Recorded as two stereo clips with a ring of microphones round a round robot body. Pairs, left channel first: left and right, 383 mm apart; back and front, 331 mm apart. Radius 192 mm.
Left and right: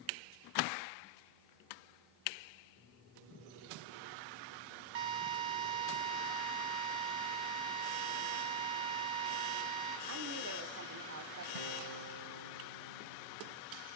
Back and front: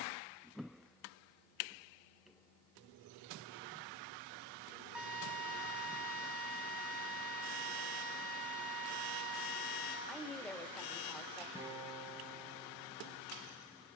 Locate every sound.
5.0 s a drill: 85° right, 3.5 m
10.1 s a woman speaking: 95° right, 1.5 m
11.6 s a guitar: 85° right, 2 m